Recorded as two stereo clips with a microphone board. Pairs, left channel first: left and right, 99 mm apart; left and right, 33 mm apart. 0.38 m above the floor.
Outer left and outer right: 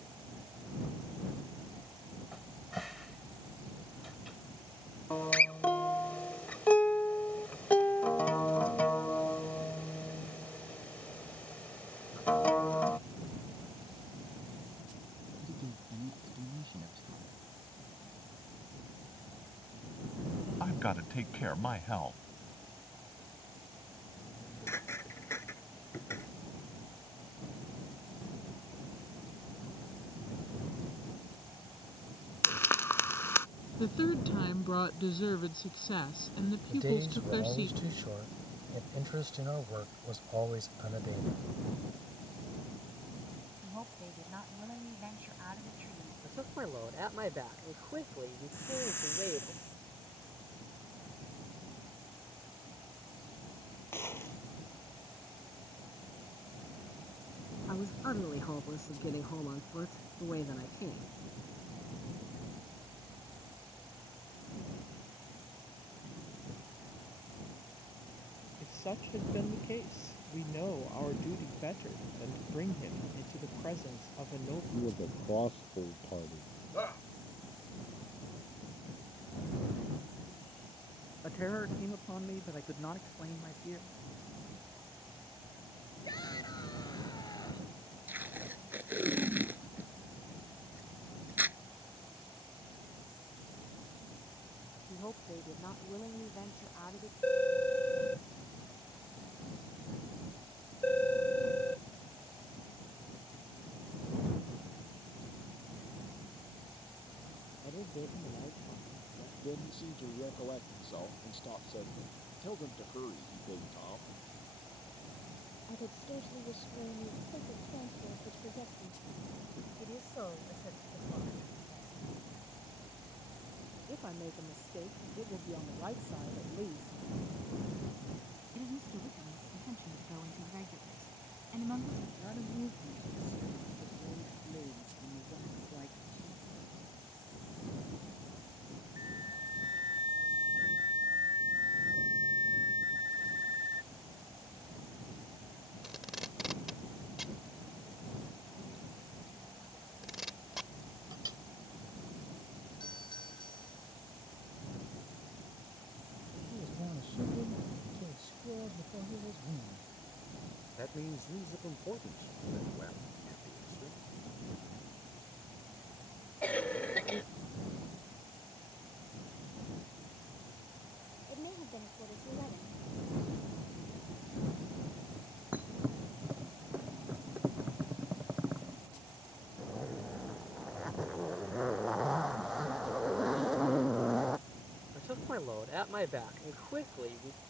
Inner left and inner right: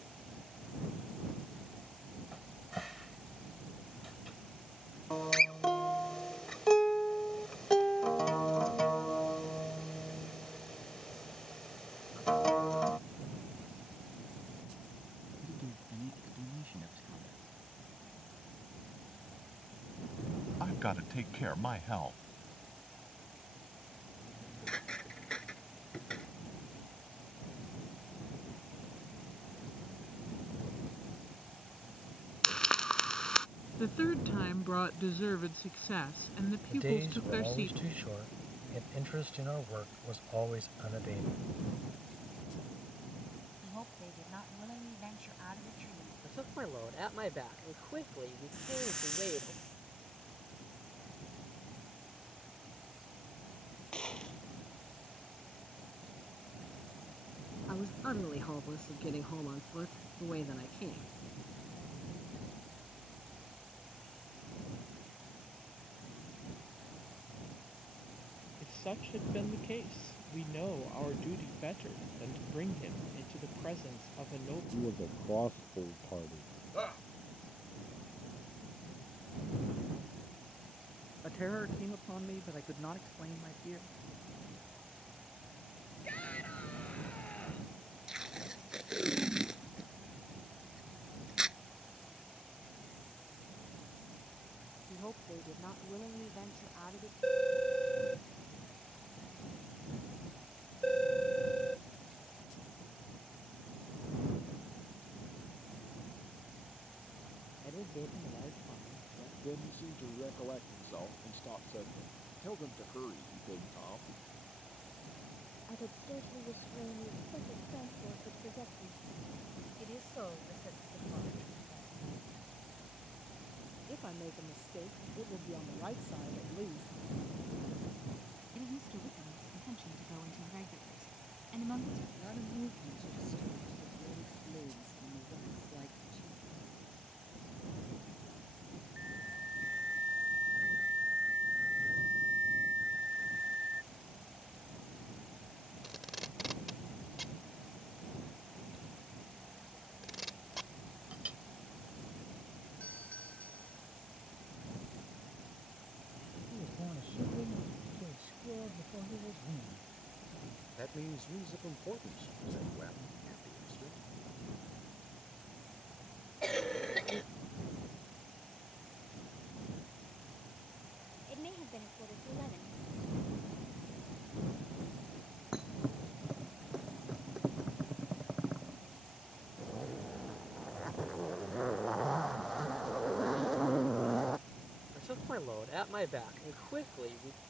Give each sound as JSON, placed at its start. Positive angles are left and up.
{"t": 2.3, "sound": "a cupboard door", "side_deg": 0}
{"t": 5.1, "sound": "a guitar", "side_deg": 15}
{"t": 15.4, "sound": "a man speaking", "side_deg": -50}
{"t": 20.6, "sound": "a man speaking", "side_deg": 15}
{"t": 24.2, "sound": "dishes clattering", "side_deg": 25}
{"t": 32.4, "sound": "frying", "side_deg": 25}
{"t": 33.8, "sound": "a woman speaking", "side_deg": 55}
{"t": 36.7, "sound": "a man speaking", "side_deg": -45}
{"t": 43.6, "sound": "a woman speaking", "side_deg": -15}
{"t": 46.2, "sound": "a man speaking", "side_deg": -30}
{"t": 48.5, "sound": "a hiss", "side_deg": 20}
{"t": 53.9, "sound": "a gunshot", "side_deg": 25}
{"t": 57.7, "sound": "a man speaking", "side_deg": 30}
{"t": 68.6, "sound": "a woman speaking", "side_deg": 30}
{"t": 74.7, "sound": "a man speaking", "side_deg": 80}
{"t": 76.7, "sound": "a shout", "side_deg": 25}
{"t": 81.2, "sound": "a man speaking", "side_deg": 20}
{"t": 86.0, "sound": "a shout", "side_deg": 45}
{"t": 88.1, "sound": "tape being pulled", "side_deg": -20}
{"t": 94.9, "sound": "a woman speaking", "side_deg": 25}
{"t": 97.2, "sound": "a phone ringing", "side_deg": 15}
{"t": 107.6, "sound": "a man speaking", "side_deg": 85}
{"t": 109.4, "sound": "a man speaking", "side_deg": 60}
{"t": 115.7, "sound": "a woman speaking", "side_deg": 85}
{"t": 119.8, "sound": "a woman speaking", "side_deg": 25}
{"t": 123.9, "sound": "a woman speaking", "side_deg": -25}
{"t": 128.6, "sound": "a woman speaking", "side_deg": -25}
{"t": 132.2, "sound": "a woman speaking", "side_deg": 20}
{"t": 139.0, "sound": "a flute", "side_deg": -40}
{"t": 145.8, "sound": "tape being pulled", "side_deg": -5}
{"t": 151.1, "sound": "a clink", "side_deg": -45}
{"t": 152.8, "sound": "a doorbell", "side_deg": 50}
{"t": 156.5, "sound": "a man speaking", "side_deg": -55}
{"t": 160.8, "sound": "a man speaking", "side_deg": 30}
{"t": 166.4, "sound": "a cough", "side_deg": 15}
{"t": 171.3, "sound": "a woman speaking", "side_deg": 35}
{"t": 175.5, "sound": "a thud", "side_deg": -20}
{"t": 179.6, "sound": "a zipper", "side_deg": 0}
{"t": 184.9, "sound": "a man speaking", "side_deg": -20}